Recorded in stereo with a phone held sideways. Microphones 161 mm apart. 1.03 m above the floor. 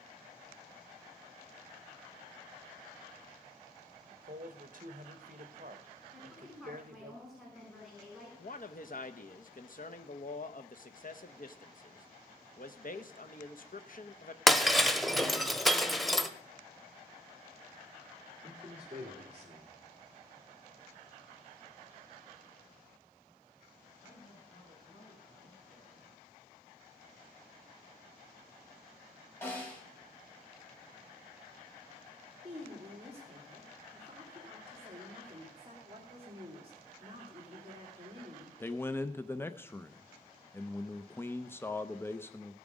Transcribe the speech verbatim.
The poles were two hundred feet apart and could barely be. One of his ideas concerning the law of the successive distances was based on the inscription of a... They went into the next room, and when the queen saw the basin of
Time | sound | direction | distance
4.1 | a man speaking | 55° right (ahead or behind) | 1.2 m
6.1 | a woman speaking | centre (ahead or behind) | 5 m
8.4 | a man speaking | 60° left (ahead or behind) | 0.9 m
14.5 | breaking glass | centre (ahead or behind) | 0.8 m
18.4 | a man speaking | 30° right (ahead or behind) | 2.5 m
24.0 | a man speaking | 65° left (ahead or behind) | 8 m
29.4 | a snare drum | 15° left (ahead or behind) | 7.5 m
32.4 | a woman speaking | 30° right (ahead or behind) | 2.5 m
38.6 | a man speaking | 15° left (ahead or behind) | 0.6 m